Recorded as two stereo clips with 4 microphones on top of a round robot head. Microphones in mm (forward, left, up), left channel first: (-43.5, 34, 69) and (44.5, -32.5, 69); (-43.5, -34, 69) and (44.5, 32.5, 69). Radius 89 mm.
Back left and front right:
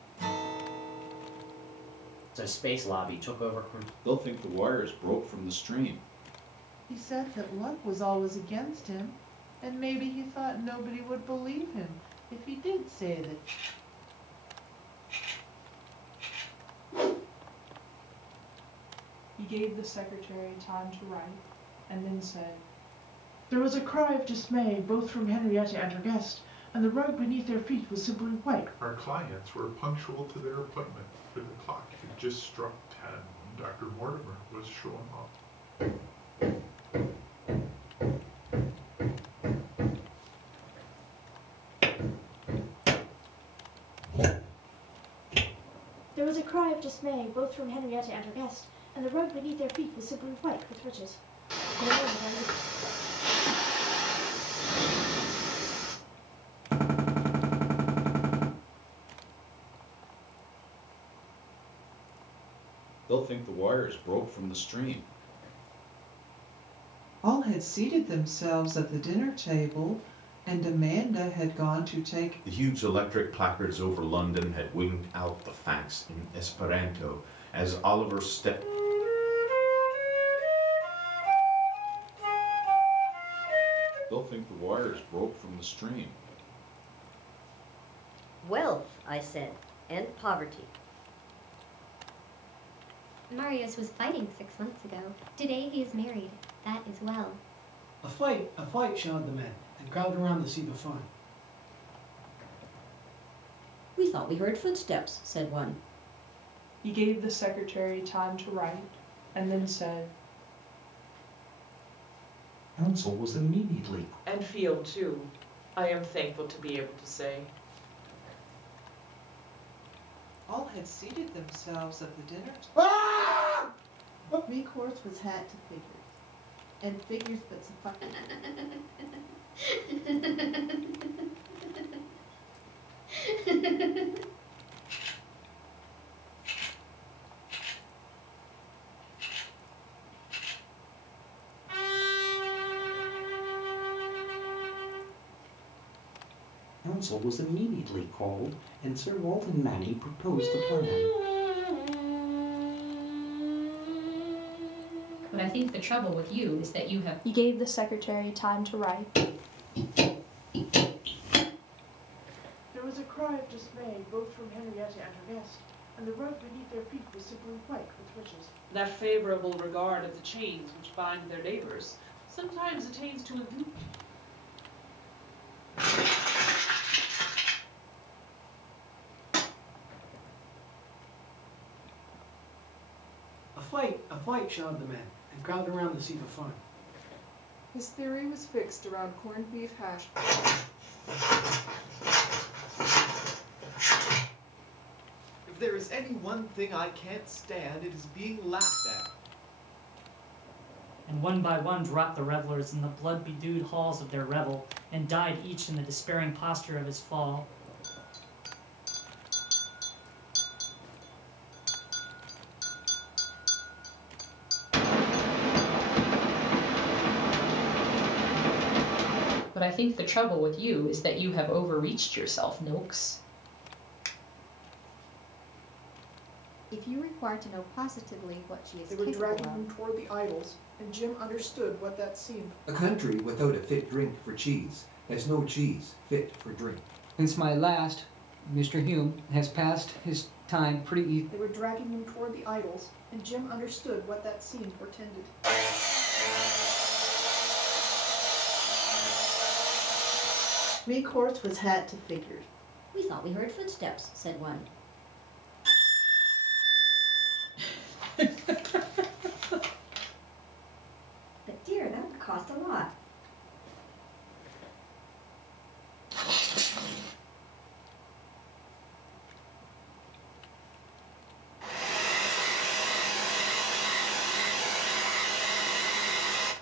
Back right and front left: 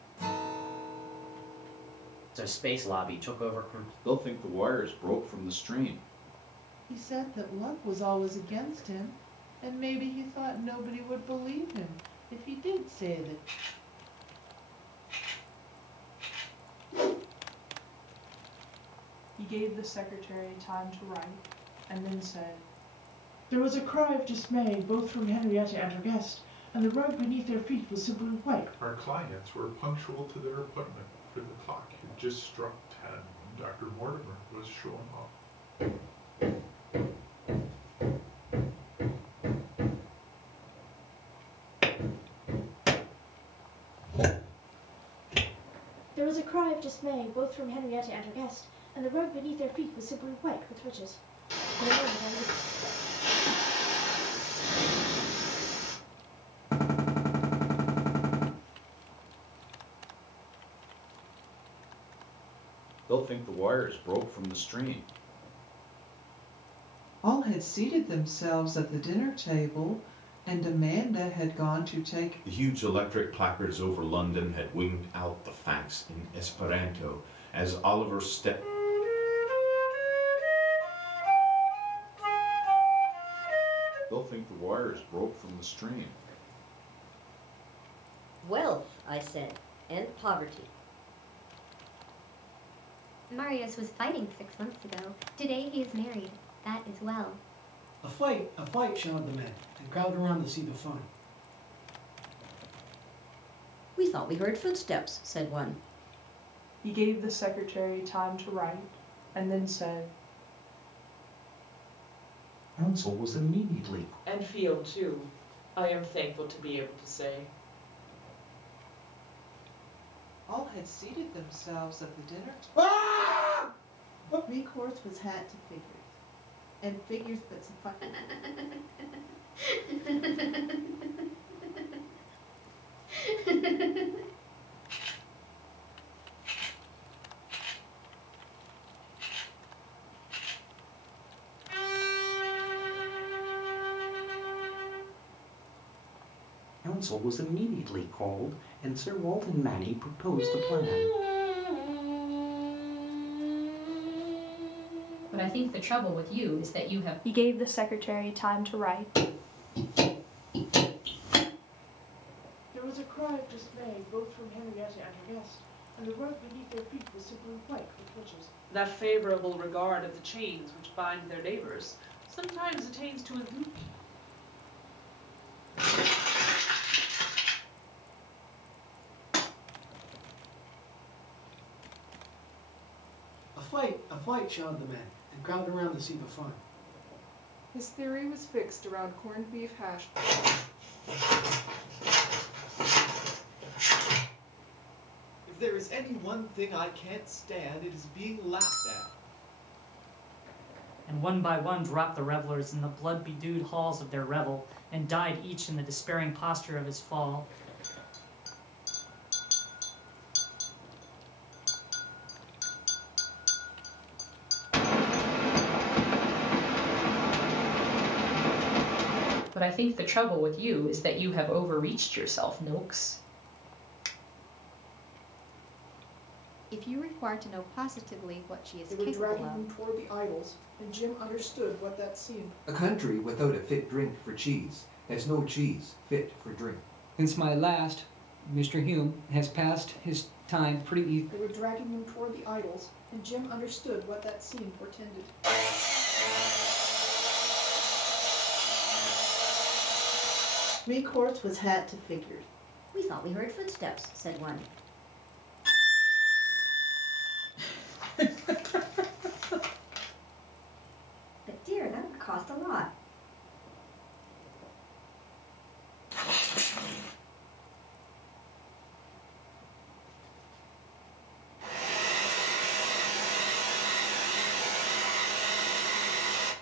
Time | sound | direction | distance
0.2 | a guitar | 30° right | 1.1 m
2.4 | a man speaking | 110° left | 0.8 m
4.0 | a man speaking | 45° right | 0.8 m
6.9 | a woman speaking | 45° left | 0.7 m
13.5 | a camera shutter | 45° right | 1.4 m
16.9 | a whoosh | 140° right | 0.6 m
19.4 | a woman speaking | 50° right | 1.7 m
23.5 | a woman speaking | 130° right | 1.4 m
28.8 | a man speaking | 25° left | 1.2 m
35.8 | hammering | 5° left | 1.2 m
41.8 | a clap | 45° right | 1.2 m
46.2 | a woman speaking | straight ahead | 1.3 m
51.5 | breathing | 120° right | 1.1 m
56.7 | a gunshot | 95° right | 0.6 m
63.1 | a man speaking | 145° left | 0.7 m
67.2 | a woman speaking | 90° right | 0.6 m
72.5 | a man speaking | 15° left | 1.2 m
78.6 | a flute | 45° right | 1.7 m
84.1 | a man speaking | 15° right | 0.5 m
88.4 | a woman speaking | 65° left | 0.6 m
93.3 | a woman speaking | 60° right | 0.6 m
98.0 | a man speaking | 5° left | 1.2 m
104.0 | a woman speaking | 55° right | 0.7 m
106.8 | a woman speaking | 30° right | 0.8 m
112.8 | a man speaking | 10° right | 1.2 m
114.3 | a woman speaking | 125° right | 1.1 m
120.5 | a woman speaking | 5° right | 1.0 m
122.8 | a scream | 130° right | 0.7 m
124.5 | a woman speaking | 85° right | 0.6 m
128.0 | laughter | 45° right | 1.5 m
134.9 | a camera shutter | 140° left | 0.5 m
141.7 | a trumpet | 50° right | 1.6 m
146.8 | a man speaking | 140° left | 0.6 m
150.3 | singing | 50° right | 1.6 m
155.3 | a woman speaking | 25° right | 1.2 m
157.2 | a woman speaking | 150° left | 0.5 m
159.2 | ticking | 155° left | 0.8 m
162.7 | a woman speaking | 115° right | 0.9 m
168.7 | a woman speaking | 50° right | 1.3 m
173.8 | crumpling | 145° right | 0.7 m
179.3 | breaking glass | 55° right | 1.2 m
183.6 | a man speaking | 105° right | 1.0 m
187.7 | a woman speaking | 95° left | 0.6 m
190.2 | scissors | 75° left | 0.5 m
195.5 | a man speaking | 135° right | 0.9 m
198.6 | a bell | 165° left | 0.9 m
201.1 | a man speaking | 55° right | 0.8 m
207.8 | a clink | 160° right | 0.7 m
214.7 | a pop | 70° right | 1.3 m
219.6 | a woman speaking | 100° left | 0.7 m
224.1 | a finger snap | 170° right | 0.5 m
226.7 | a woman speaking | 125° left | 0.6 m
228.9 | a woman speaking | 120° right | 1.2 m
232.7 | a man speaking | 45° right | 0.9 m
237.2 | a man speaking | 15° left | 0.7 m
241.3 | a woman speaking | 120° right | 1.4 m
245.4 | sawing | 20° left | 1.0 m
250.9 | a woman speaking | 140° right | 0.9 m
252.9 | a woman speaking | 25° right | 0.8 m
255.7 | a violin | 45° right | 1.6 m
257.6 | a giggle | 80° right | 0.5 m
261.5 | a woman speaking | 60° right | 1.2 m
266.1 | a sneeze | 75° right | 0.6 m
271.6 | a hair dryer | 50° left | 0.7 m